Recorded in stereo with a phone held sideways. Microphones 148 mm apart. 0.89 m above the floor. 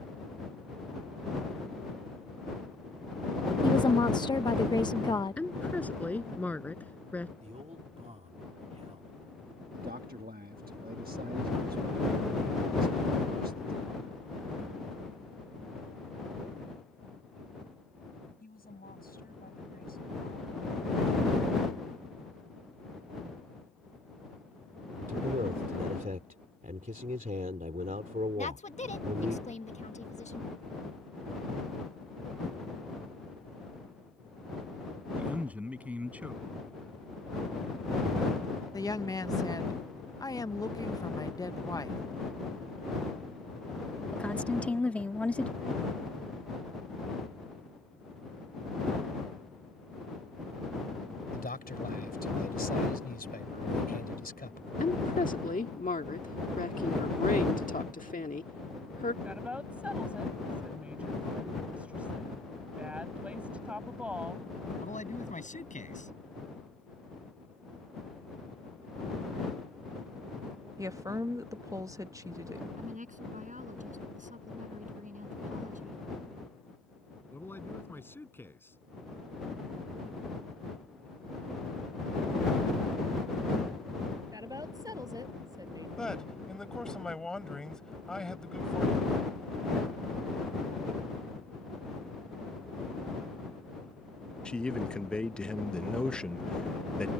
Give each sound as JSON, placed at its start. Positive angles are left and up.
{"t": 3.6, "sound": "a woman speaking", "side_deg": 30}
{"t": 5.4, "sound": "a woman speaking", "side_deg": 10}
{"t": 7.4, "sound": "a man speaking", "side_deg": -45}
{"t": 9.7, "sound": "a man speaking", "side_deg": -75}
{"t": 18.4, "sound": "a woman speaking", "side_deg": 75}
{"t": 25.0, "sound": "a man speaking", "side_deg": -60}
{"t": 28.4, "sound": "a woman speaking", "side_deg": 45}
{"t": 35.2, "sound": "a man speaking", "side_deg": -10}
{"t": 38.7, "sound": "a woman speaking", "side_deg": 25}
{"t": 44.1, "sound": "a woman speaking", "side_deg": 10}
{"t": 51.3, "sound": "a man speaking", "side_deg": 75}
{"t": 54.8, "sound": "a woman speaking", "side_deg": 60}
{"t": 59.2, "sound": "a woman speaking", "side_deg": -10}
{"t": 64.8, "sound": "a man speaking", "side_deg": 55}
{"t": 70.8, "sound": "a woman speaking", "side_deg": -20}
{"t": 72.8, "sound": "a woman speaking", "side_deg": -55}
{"t": 77.3, "sound": "a man speaking", "side_deg": 15}
{"t": 84.3, "sound": "a woman speaking", "side_deg": -25}
{"t": 86.0, "sound": "a man speaking", "side_deg": 5}
{"t": 94.5, "sound": "a man speaking", "side_deg": 5}